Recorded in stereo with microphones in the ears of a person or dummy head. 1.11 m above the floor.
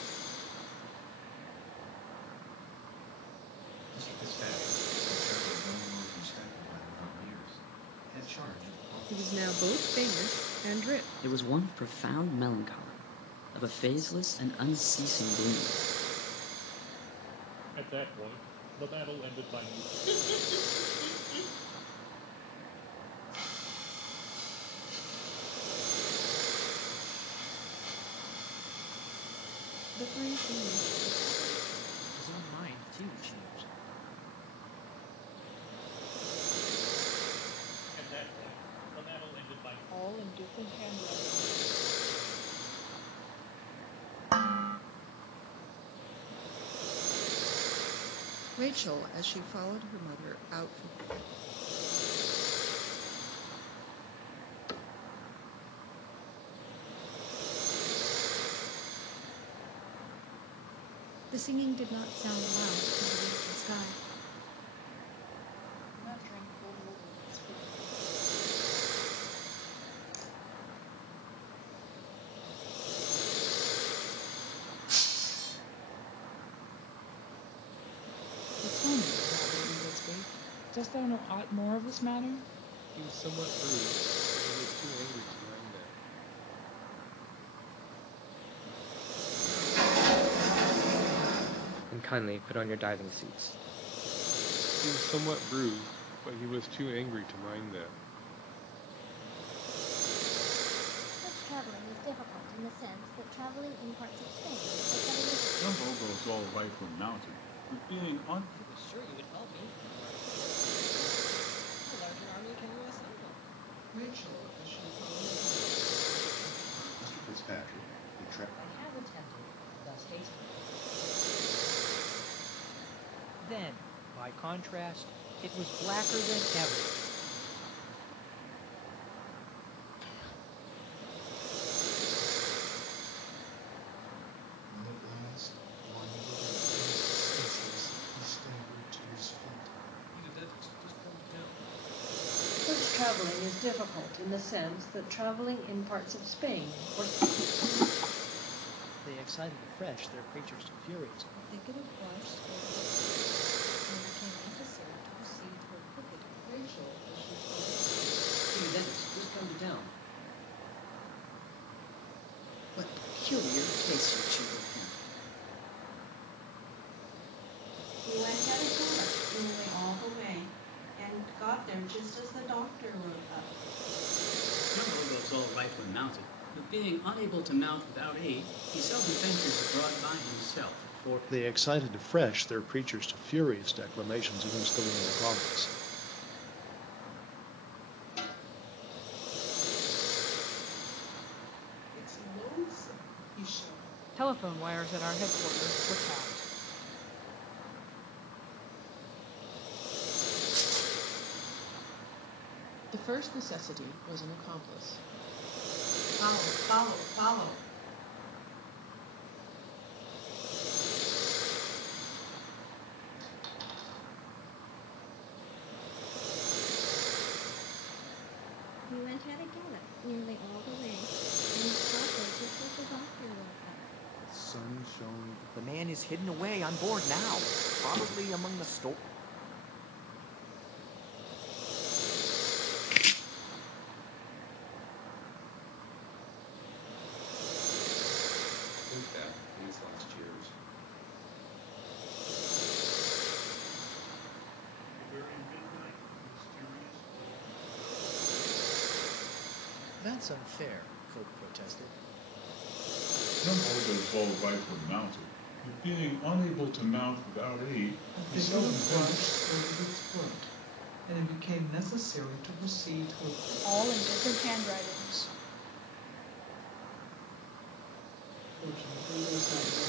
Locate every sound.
4.0 s a man speaking: 70° right (ahead or behind), 4.5 m; by 9.0 s 80° right, 8.5 m
9.1 s a woman speaking: 45° right (ahead or behind), 0.6 m
11.2 s a man speaking: 60° left (ahead or behind), 0.8 m
17.8 s a man speaking: 35° right (ahead or behind), 1.2 m
20.1 s laughter: 70° left (ahead or behind), 3.5 m
23.3 s breathing: 15° right (ahead or behind), 1.7 m
29.9 s a woman speaking: 20° left (ahead or behind), 1.6 m
32.2 s a man speaking: 60° left (ahead or behind), 1.0 m
38.0 s a man speaking: 5° left (ahead or behind), 6.5 m
39.9 s a woman speaking: 35° left (ahead or behind), 1.0 m
44.3 s dishes clattering: 25° right (ahead or behind), 1.2 m
48.6 s a woman speaking: 70° right (ahead or behind), 0.7 m
51.0 s a door slam: 10° left (ahead or behind), 3 m
54.7 s a cupboard door: 10° left (ahead or behind), 0.6 m
61.3 s a woman speaking: 70° right (ahead or behind), 1.4 m
66.0 s a woman speaking: 5° left (ahead or behind), 3.5 m
70.1 s a finger snap: 25° right (ahead or behind), 2.5 m
74.9 s breaking glass: 75° right (ahead or behind), 6 m
78.6 s a woman speaking: 30° left (ahead or behind), 1.2 m
83.0 s a man speaking: 30° right (ahead or behind), 0.7 m
89.3 s a sliding door: 75° right (ahead or behind), 9 m
91.9 s a man speaking: 15° right (ahead or behind), 0.5 m
94.8 s a man speaking: centre (ahead or behind), 0.5 m
101.2 s a woman speaking: 10° right (ahead or behind), 2 m
105.6 s a man speaking: 35° left (ahead or behind), 1.5 m
108.5 s a man speaking: 25° left (ahead or behind), 1.8 m
113.9 s a woman speaking: 80° right, 10 m
117.0 s a man speaking: 5° left (ahead or behind), 3 m
118.6 s a man speaking: 10° left (ahead or behind), 4.5 m
123.4 s a man speaking: centre (ahead or behind), 0.6 m
130.0 s whispering: 80° left, 2.5 m
134.7 s a man speaking: 85° right, 4 m
140.1 s a man speaking: 75° left (ahead or behind), 4.5 m
142.7 s a woman speaking: 25° right (ahead or behind), 2.5 m
147.2 s a rattle: centre (ahead or behind), 0.9 m
149.0 s a man speaking: 10° right (ahead or behind), 1.1 m
151.3 s a woman speaking: 40° right (ahead or behind), 1.7 m
156.5 s a woman speaking: 50° left (ahead or behind), 3.5 m
158.5 s a man speaking: 50° left (ahead or behind), 2 m
162.8 s a man speaking: 45° left (ahead or behind), 2.5 m
168.1 s a woman speaking: 45° right (ahead or behind), 7.5 m
174.7 s a man speaking: 70° left (ahead or behind), 3.5 m
181.3 s a man speaking: 5° right (ahead or behind), 0.7 m
188.2 s a snare drum: 25° left (ahead or behind), 7 m
191.9 s a woman speaking: 25° left (ahead or behind), 5 m
194.2 s a woman speaking: 5° left (ahead or behind), 0.7 m
200.5 s tearing paper: 85° right, 8 m
202.9 s a woman speaking: 25° right (ahead or behind), 1.5 m
206.2 s a woman speaking: 80° right, 7 m
213.2 s a dropped coin: 75° right (ahead or behind), 3.5 m
218.9 s a woman speaking: 40° left (ahead or behind), 1.3 m
224.2 s a man speaking: 25° left (ahead or behind), 0.5 m
225.6 s a man speaking: 5° right (ahead or behind), 0.7 m
227.9 s a cupboard door: 40° right (ahead or behind), 5.5 m
232.9 s chopping: 40° left (ahead or behind), 1.0 m
238.8 s a man speaking: 65° right (ahead or behind), 5 m
245.0 s a man speaking: 75° right (ahead or behind), 10 m
250.0 s a man speaking: 55° right (ahead or behind), 0.9 m
253.4 s a man speaking: 20° left (ahead or behind), 6.5 m
258.2 s a woman speaking: 65° right (ahead or behind), 5 m
263.6 s a woman speaking: 10° right (ahead or behind), 2 m
268.6 s a woman speaking: 25° right (ahead or behind), 4 m